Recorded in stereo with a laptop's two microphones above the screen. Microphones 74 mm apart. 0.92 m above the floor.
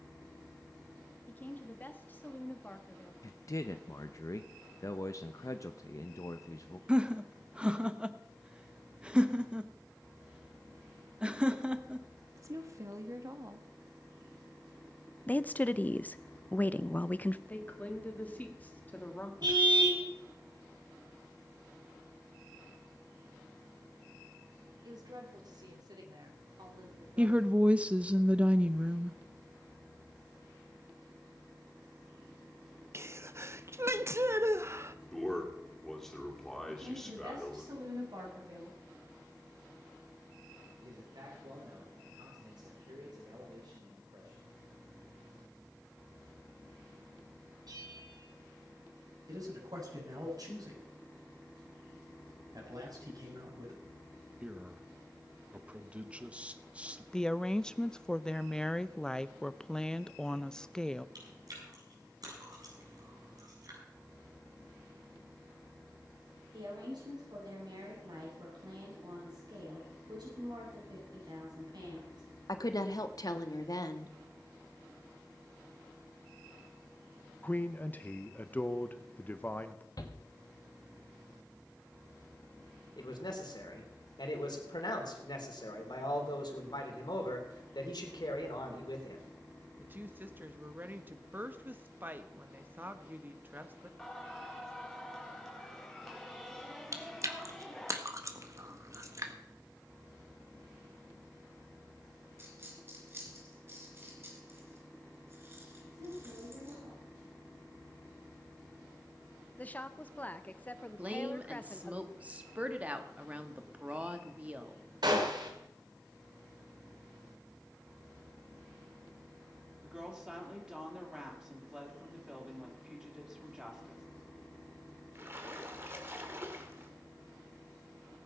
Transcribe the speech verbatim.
He came to the best saloon of Barkerville. You did it, Marjorie. There was incredulity in Dorothy's voice. It's no failure at all. They had stood at ease, waiting while we conf- They clinged to the seats, to the rump. It was dreadful to see him sitting there. He heard voices in the dining room. Door, was the reply as he spat over. The best saloon of Barkerville. It is a fact well known that continents have periods of elevation and depression. It isn't a question now of choosing. At last he came out with it. Here, a prodigious... The arrangements for their married life were planned on a scale. The arrangements for their married life were planned on a scale which is north of fifty thousand pounds. I could not help telling her then. Queen and he adored the divine. It was necessary, and it was pronounced necessary by all those who invited him over, that he should carry an army with him. The two sisters were ready to burst with spite when they saw Beauty dressed with... The shop was black, except for the Flame and smoke of... spurted out around the broad wheel. The girls silently donned their wraps and fled from the building like fugitives from justice.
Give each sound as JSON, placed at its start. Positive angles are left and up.
{"t": 1.3, "sound": "a woman speaking", "side_deg": 25, "distance_m": 1.8}
{"t": 3.2, "sound": "a man speaking", "side_deg": 45, "distance_m": 0.7}
{"t": 6.9, "sound": "laughter", "side_deg": -15, "distance_m": 0.9}
{"t": 12.4, "sound": "a woman speaking", "side_deg": -45, "distance_m": 1.3}
{"t": 15.3, "sound": "a woman speaking", "side_deg": 20, "distance_m": 0.6}
{"t": 17.5, "sound": "a woman speaking", "side_deg": 20, "distance_m": 1.5}
{"t": 19.4, "sound": "a car horn", "side_deg": -75, "distance_m": 3.0}
{"t": 24.9, "sound": "a woman speaking", "side_deg": -70, "distance_m": 3.0}
{"t": 27.2, "sound": "a woman speaking", "side_deg": -20, "distance_m": 0.6}
{"t": 32.9, "sound": "a sneeze", "side_deg": -40, "distance_m": 0.5}
{"t": 35.1, "sound": "a man speaking", "side_deg": 5, "distance_m": 2.5}
{"t": 36.7, "sound": "a woman speaking", "side_deg": -75, "distance_m": 8.0}
{"t": 40.8, "sound": "a man speaking", "side_deg": -75, "distance_m": 3.5}
{"t": 47.7, "sound": "a bell", "side_deg": -70, "distance_m": 9.0}
{"t": 49.3, "sound": "a man speaking", "side_deg": -60, "distance_m": 7.0}
{"t": 54.4, "sound": "a man speaking", "side_deg": -20, "distance_m": 0.9}
{"t": 57.1, "sound": "a woman speaking", "side_deg": 10, "distance_m": 0.6}
{"t": 61.1, "sound": "chewing", "side_deg": -60, "distance_m": 8.5}
{"t": 66.5, "sound": "a woman speaking", "side_deg": -70, "distance_m": 8.0}
{"t": 72.5, "sound": "a woman speaking", "side_deg": 60, "distance_m": 1.2}
{"t": 77.4, "sound": "a man speaking", "side_deg": 25, "distance_m": 0.9}
{"t": 80.0, "sound": "a shout", "side_deg": 60, "distance_m": 1.8}
{"t": 83.0, "sound": "a man speaking", "side_deg": 80, "distance_m": 3.0}
{"t": 89.8, "sound": "a woman speaking", "side_deg": -25, "distance_m": 1.4}
{"t": 94.0, "sound": "singing", "side_deg": 5, "distance_m": 4.0}
{"t": 96.9, "sound": "chewing", "side_deg": -45, "distance_m": 1.6}
{"t": 102.4, "sound": "a dropped coin", "side_deg": -35, "distance_m": 4.0}
{"t": 105.9, "sound": "a woman speaking", "side_deg": -80, "distance_m": 7.5}
{"t": 109.6, "sound": "a woman speaking", "side_deg": 20, "distance_m": 0.7}
{"t": 111.0, "sound": "a woman speaking", "side_deg": -20, "distance_m": 1.2}
{"t": 115.0, "sound": "a gunshot", "side_deg": -85, "distance_m": 2.5}
{"t": 119.8, "sound": "a woman speaking", "side_deg": -15, "distance_m": 2.5}
{"t": 125.2, "sound": "a splash", "side_deg": -35, "distance_m": 2.0}